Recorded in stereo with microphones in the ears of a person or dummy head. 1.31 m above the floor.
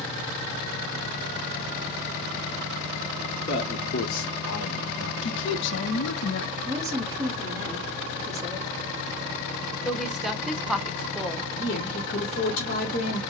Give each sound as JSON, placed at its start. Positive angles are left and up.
{"t": 3.5, "sound": "a man speaking", "side_deg": 25, "distance_m": 0.9}
{"t": 5.2, "sound": "a man speaking", "side_deg": 60, "distance_m": 0.5}
{"t": 6.7, "sound": "a woman speaking", "side_deg": -15, "distance_m": 1.4}
{"t": 9.8, "sound": "a woman speaking", "side_deg": 0, "distance_m": 0.6}
{"t": 11.6, "sound": "a woman speaking", "side_deg": 40, "distance_m": 0.8}